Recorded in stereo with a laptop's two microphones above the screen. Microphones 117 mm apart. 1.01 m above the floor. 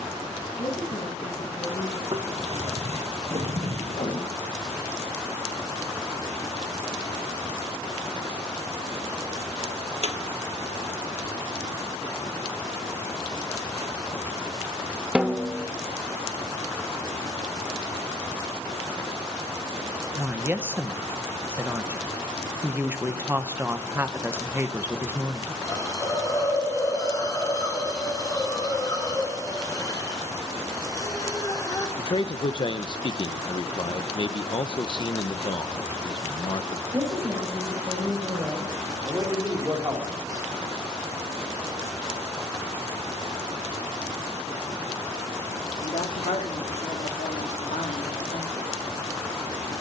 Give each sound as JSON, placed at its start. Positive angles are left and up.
{"t": 0.6, "sound": "a woman speaking", "side_deg": 65, "distance_m": 8.5}
{"t": 2.1, "sound": "footsteps", "side_deg": -55, "distance_m": 1.6}
{"t": 3.8, "sound": "writing", "side_deg": 75, "distance_m": 7.0}
{"t": 10.0, "sound": "tearing paper", "side_deg": -65, "distance_m": 1.8}
{"t": 15.2, "sound": "a snare drum", "side_deg": -10, "distance_m": 0.6}
{"t": 20.1, "sound": "a woman speaking", "side_deg": -20, "distance_m": 0.8}
{"t": 25.6, "sound": "a hiss", "side_deg": 30, "distance_m": 3.0}
{"t": 32.0, "sound": "a man speaking", "side_deg": 45, "distance_m": 0.7}
{"t": 36.9, "sound": "a woman speaking", "side_deg": -20, "distance_m": 4.5}
{"t": 39.0, "sound": "a man speaking", "side_deg": -30, "distance_m": 3.0}
{"t": 45.8, "sound": "a woman speaking", "side_deg": 75, "distance_m": 2.0}